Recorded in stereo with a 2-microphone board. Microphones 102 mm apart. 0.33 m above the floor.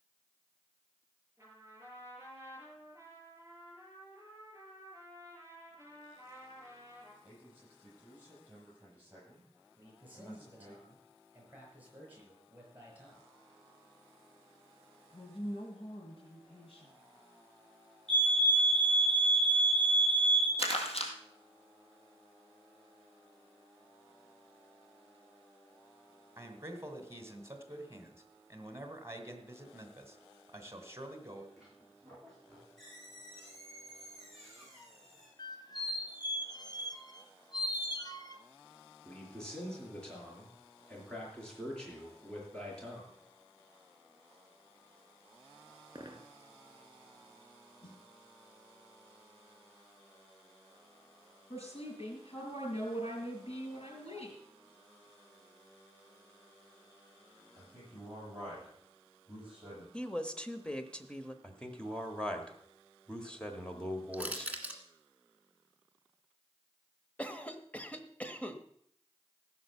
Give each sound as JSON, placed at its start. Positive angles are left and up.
{"t": 1.4, "sound": "a trumpet", "side_deg": -25, "distance_m": 9.0}
{"t": 7.2, "sound": "a man speaking", "side_deg": -15, "distance_m": 9.5}
{"t": 9.8, "sound": "a man speaking", "side_deg": -15, "distance_m": 6.0}
{"t": 15.1, "sound": "a woman speaking", "side_deg": 60, "distance_m": 1.9}
{"t": 18.1, "sound": "a fire alarm", "side_deg": 10, "distance_m": 4.0}
{"t": 20.6, "sound": "crumpling", "side_deg": 65, "distance_m": 2.0}
{"t": 26.4, "sound": "a man speaking", "side_deg": -25, "distance_m": 1.8}
{"t": 31.6, "sound": "a squeak", "side_deg": 5, "distance_m": 5.5}
{"t": 35.4, "sound": "a squeak", "side_deg": 40, "distance_m": 0.9}
{"t": 39.0, "sound": "a man speaking", "side_deg": 10, "distance_m": 6.0}
{"t": 46.0, "sound": "a dropped coin", "side_deg": -35, "distance_m": 2.5}
{"t": 47.8, "sound": "a snare drum", "side_deg": 50, "distance_m": 3.0}
{"t": 51.5, "sound": "a woman speaking", "side_deg": 70, "distance_m": 6.0}
{"t": 57.6, "sound": "a man speaking", "side_deg": 5, "distance_m": 9.0}
{"t": 59.9, "sound": "a woman speaking", "side_deg": 10, "distance_m": 0.9}
{"t": 61.4, "sound": "a man speaking", "side_deg": 10, "distance_m": 1.7}
{"t": 64.1, "sound": "crushing", "side_deg": -15, "distance_m": 1.7}
{"t": 67.2, "sound": "a cough", "side_deg": 15, "distance_m": 1.1}